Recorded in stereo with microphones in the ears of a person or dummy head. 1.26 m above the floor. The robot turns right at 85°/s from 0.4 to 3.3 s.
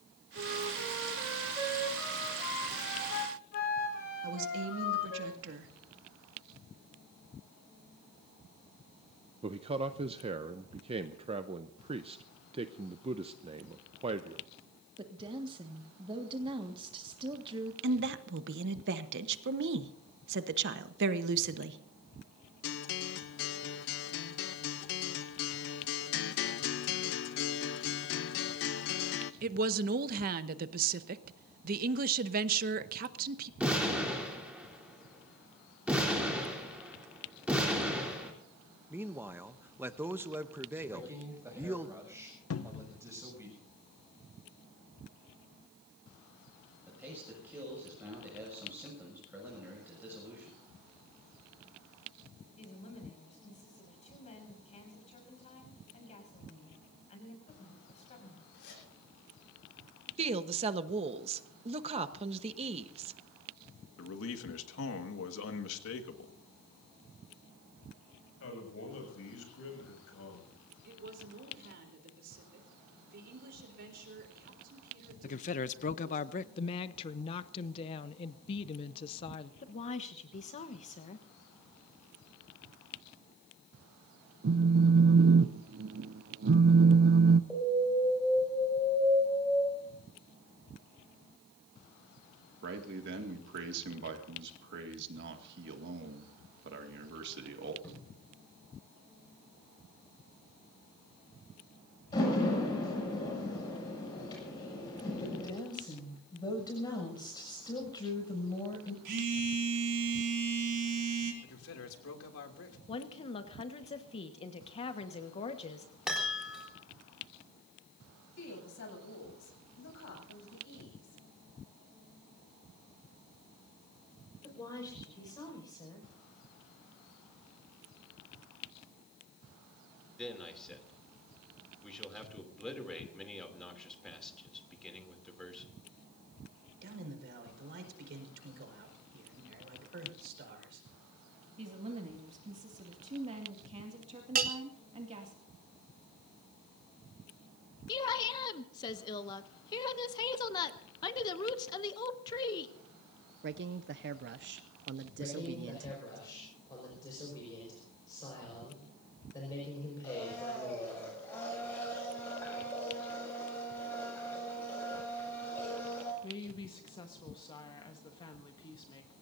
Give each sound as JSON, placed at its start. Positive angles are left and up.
{"t": 0.3, "sound": "a flute", "azimuth_deg": -125, "distance_m": 5.0}
{"t": 4.2, "sound": "a woman speaking", "side_deg": -70, "distance_m": 1.9}
{"t": 9.4, "sound": "a man speaking", "side_deg": -30, "distance_m": 0.7}
{"t": 15.0, "sound": "a woman speaking", "side_deg": -25, "distance_m": 1.8}
{"t": 17.8, "sound": "a woman speaking", "side_deg": -65, "distance_m": 1.1}
{"t": 22.6, "sound": "a guitar", "side_deg": 65, "distance_m": 0.7}
{"t": 29.4, "sound": "a woman speaking", "side_deg": -50, "distance_m": 0.9}
{"t": 33.6, "sound": "an explosion", "side_deg": -5, "distance_m": 3.5}
{"t": 38.9, "sound": "a man speaking", "side_deg": -10, "distance_m": 0.7}
{"t": 40.9, "sound": "a man speaking", "side_deg": -10, "distance_m": 7.0}
{"t": 42.5, "sound": "a cupboard door", "side_deg": 70, "distance_m": 0.8}
{"t": 46.9, "sound": "a man speaking", "side_deg": -10, "distance_m": 7.0}
{"t": 52.6, "sound": "a woman speaking", "side_deg": 40, "distance_m": 6.0}
{"t": 58.5, "sound": "a zipper", "side_deg": 65, "distance_m": 7.0}
{"t": 60.2, "sound": "a woman speaking", "side_deg": -35, "distance_m": 1.1}
{"t": 64.0, "sound": "a man speaking", "side_deg": 75, "distance_m": 1.8}
{"t": 68.4, "sound": "a man speaking", "side_deg": 80, "distance_m": 6.5}
{"t": 70.8, "sound": "a woman speaking", "side_deg": -60, "distance_m": 3.5}
{"t": 75.2, "sound": "a man speaking", "side_deg": 30, "distance_m": 0.6}
{"t": 76.6, "sound": "a woman speaking", "side_deg": 30, "distance_m": 0.6}
{"t": 79.6, "sound": "a woman speaking", "side_deg": 40, "distance_m": 1.2}
{"t": 84.4, "sound": "a phone buzzing", "side_deg": -55, "distance_m": 0.6}
{"t": 87.5, "sound": "an alarm", "side_deg": 5, "distance_m": 7.0}
{"t": 92.6, "sound": "a man speaking", "side_deg": -65, "distance_m": 2.0}
{"t": 97.8, "sound": "a cupboard door", "side_deg": 15, "distance_m": 5.0}
{"t": 102.1, "sound": "a door slam", "side_deg": 25, "distance_m": 8.0}
{"t": 105.2, "sound": "a woman speaking", "side_deg": 25, "distance_m": 7.0}
{"t": 109.0, "sound": "a phone buzzing", "side_deg": -65, "distance_m": 3.0}
{"t": 111.4, "sound": "a man speaking", "side_deg": 75, "distance_m": 3.0}
{"t": 112.9, "sound": "a woman speaking", "side_deg": 35, "distance_m": 1.4}
{"t": 116.1, "sound": "a chime", "side_deg": -5, "distance_m": 4.0}
{"t": 118.4, "sound": "a woman speaking", "side_deg": 65, "distance_m": 8.5}
{"t": 124.4, "sound": "a woman speaking", "side_deg": 20, "distance_m": 6.0}
{"t": 130.2, "sound": "a man speaking", "side_deg": 5, "distance_m": 3.0}
{"t": 136.8, "sound": "a man speaking", "side_deg": -65, "distance_m": 4.5}
{"t": 141.6, "sound": "a woman speaking", "side_deg": -35, "distance_m": 2.5}
{"t": 144.3, "sound": "a bell", "side_deg": -40, "distance_m": 0.8}
{"t": 147.9, "sound": "a woman speaking", "side_deg": 20, "distance_m": 0.7}
{"t": 153.4, "sound": "a man speaking", "side_deg": -55, "distance_m": 0.5}
{"t": 155.2, "sound": "a man speaking", "side_deg": 20, "distance_m": 5.0}
{"t": 160.0, "sound": "a blender", "side_deg": 10, "distance_m": 7.5}
{"t": 166.2, "sound": "a woman speaking", "side_deg": 25, "distance_m": 1.4}